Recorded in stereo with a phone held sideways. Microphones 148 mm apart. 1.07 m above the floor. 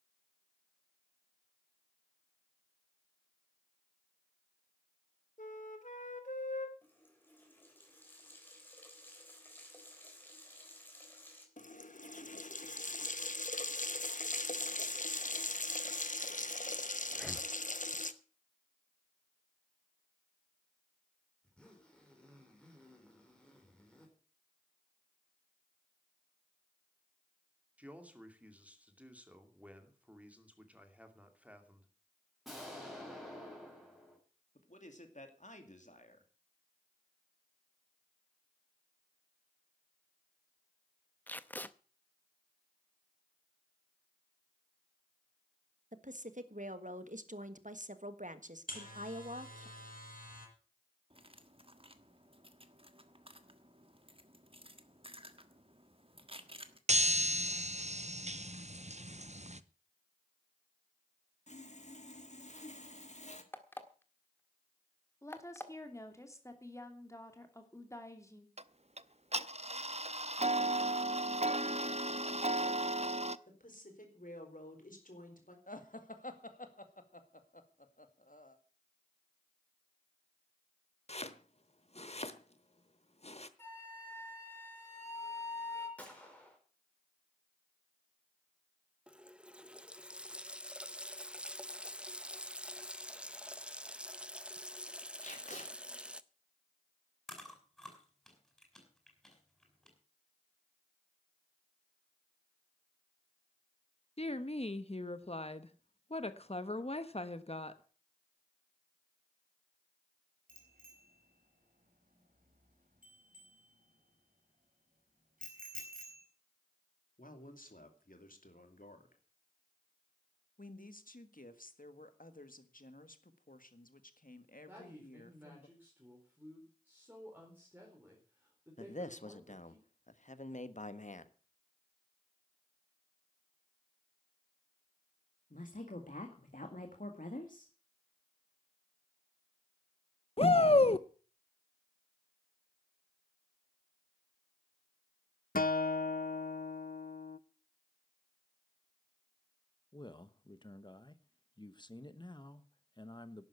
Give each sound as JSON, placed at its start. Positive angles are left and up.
{"t": 5.4, "sound": "a flute", "side_deg": 60, "distance_m": 2.0}
{"t": 6.8, "sound": "a running tap", "side_deg": 15, "distance_m": 3.5}
{"t": 11.6, "sound": "a running tap", "side_deg": 65, "distance_m": 0.9}
{"t": 17.1, "sound": "breathing", "side_deg": 0, "distance_m": 0.8}
{"t": 21.4, "sound": "a zipper", "side_deg": 5, "distance_m": 4.5}
{"t": 27.8, "sound": "a man speaking", "side_deg": -10, "distance_m": 2.5}
{"t": 32.5, "sound": "an explosion", "side_deg": 0, "distance_m": 5.5}
{"t": 34.5, "sound": "a man speaking", "side_deg": 60, "distance_m": 2.5}
{"t": 41.3, "sound": "tape being pulled", "side_deg": 10, "distance_m": 0.6}
{"t": 45.9, "sound": "a woman speaking", "side_deg": -65, "distance_m": 1.4}
{"t": 48.7, "sound": "a buzzer", "side_deg": 80, "distance_m": 6.0}
{"t": 51.1, "sound": "cutlery clinking", "side_deg": -40, "distance_m": 1.4}
{"t": 56.9, "sound": "a chime", "side_deg": -50, "distance_m": 0.7}
{"t": 61.5, "sound": "sawing", "side_deg": 55, "distance_m": 1.8}
{"t": 63.5, "sound": "an alarm clock", "side_deg": 15, "distance_m": 1.4}
{"t": 65.2, "sound": "a woman speaking", "side_deg": 20, "distance_m": 2.5}
{"t": 68.6, "sound": "ticking", "side_deg": -50, "distance_m": 0.6}
{"t": 73.5, "sound": "a woman speaking", "side_deg": 70, "distance_m": 4.5}
{"t": 75.7, "sound": "laughter", "side_deg": 70, "distance_m": 2.0}
{"t": 81.1, "sound": "chopping", "side_deg": 50, "distance_m": 1.0}
{"t": 83.6, "sound": "a flute", "side_deg": 15, "distance_m": 5.0}
{"t": 86.0, "sound": "a gunshot", "side_deg": 10, "distance_m": 5.0}
{"t": 89.1, "sound": "a running tap", "side_deg": -5, "distance_m": 0.6}
{"t": 95.2, "sound": "tape being pulled", "side_deg": 60, "distance_m": 4.0}
{"t": 97.3, "sound": "chewing", "side_deg": 5, "distance_m": 7.5}
{"t": 104.2, "sound": "a woman speaking", "side_deg": 45, "distance_m": 0.9}
{"t": 110.5, "sound": "a bicycle bell", "side_deg": -80, "distance_m": 4.5}
{"t": 117.2, "sound": "a man speaking", "side_deg": 75, "distance_m": 2.5}
{"t": 120.6, "sound": "a woman speaking", "side_deg": 75, "distance_m": 1.6}
{"t": 124.7, "sound": "a woman speaking", "side_deg": -15, "distance_m": 4.5}
{"t": 128.8, "sound": "a man speaking", "side_deg": 60, "distance_m": 1.1}
{"t": 135.5, "sound": "a woman speaking", "side_deg": 65, "distance_m": 1.8}
{"t": 140.4, "sound": "a shout", "side_deg": 45, "distance_m": 0.6}
{"t": 145.6, "sound": "a guitar", "side_deg": 80, "distance_m": 0.6}
{"t": 149.9, "sound": "a man speaking", "side_deg": 30, "distance_m": 1.0}